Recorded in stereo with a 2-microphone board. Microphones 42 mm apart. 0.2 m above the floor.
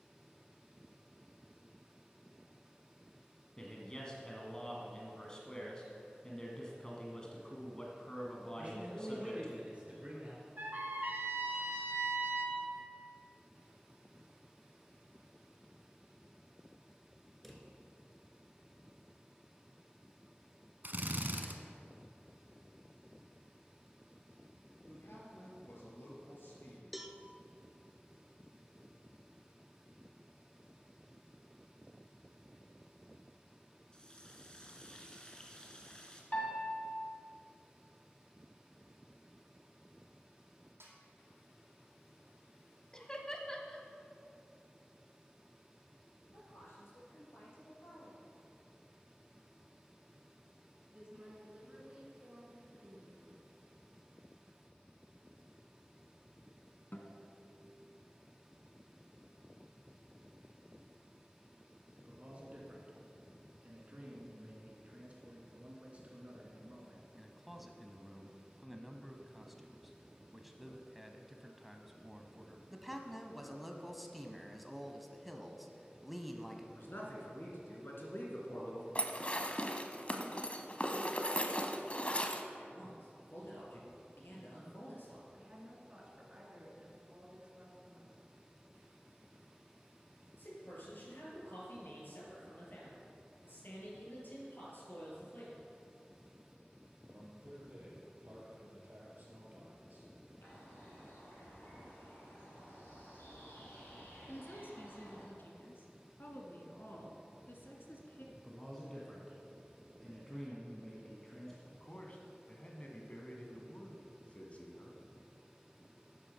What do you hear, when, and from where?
3.6 s a man speaking: 20° left (ahead or behind), 1.5 m
8.6 s a man speaking: 25° right (ahead or behind), 3.5 m
10.6 s a trumpet: 55° right (ahead or behind), 1.6 m
17.4 s a drawer: centre (ahead or behind), 1.4 m
20.8 s a drill: 50° right (ahead or behind), 0.9 m
24.9 s a man speaking: 65° left (ahead or behind), 3.5 m
26.9 s a cowbell: centre (ahead or behind), 0.8 m
33.9 s a running tap: 20° left (ahead or behind), 1.6 m
36.3 s a piano: 30° left (ahead or behind), 1.6 m
40.8 s a snare drum: 75° right (ahead or behind), 2.5 m
42.9 s laughter: 20° left (ahead or behind), 1.0 m
46.3 s a woman speaking: 80° left, 4.5 m
50.9 s a woman speaking: 20° right (ahead or behind), 2.5 m
56.9 s a guitar: 50° left (ahead or behind), 1.4 m
62.0 s a man speaking: 30° right (ahead or behind), 2.5 m
67.1 s a man speaking: 5° right (ahead or behind), 1.0 m
72.7 s a man speaking: centre (ahead or behind), 1.1 m
76.7 s a man speaking: 60° left (ahead or behind), 2.5 m
79.0 s dishes clattering: 30° left (ahead or behind), 0.8 m
82.6 s a man speaking: 55° left (ahead or behind), 3.5 m
85.3 s a woman speaking: 25° right (ahead or behind), 3 m
90.4 s a man speaking: 55° left (ahead or behind), 4 m
97.1 s a man speaking: 40° right (ahead or behind), 3.5 m
100.4 s a bird: 70° left (ahead or behind), 4 m
104.3 s a woman speaking: 60° left (ahead or behind), 1.8 m
108.3 s a man speaking: 10° left (ahead or behind), 1.5 m
111.7 s a man speaking: 35° left (ahead or behind), 1.6 m